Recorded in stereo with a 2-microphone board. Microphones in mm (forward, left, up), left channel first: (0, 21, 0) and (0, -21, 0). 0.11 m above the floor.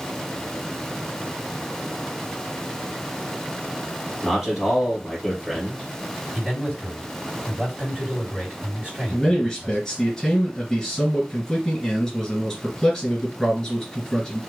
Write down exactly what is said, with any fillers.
Not at all, my good friend. He then withdrew and left them to deliberate unrestrained. In many respects, the attainment of these somewhat conflicting ends was the most perplexing of the problems which confronted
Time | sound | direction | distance
4.2 | a man speaking | 5° right (ahead or behind) | 2.0 m
6.3 | a man speaking | 10° right (ahead or behind) | 2 m
9.1 | a man speaking | 10° left (ahead or behind) | 1.6 m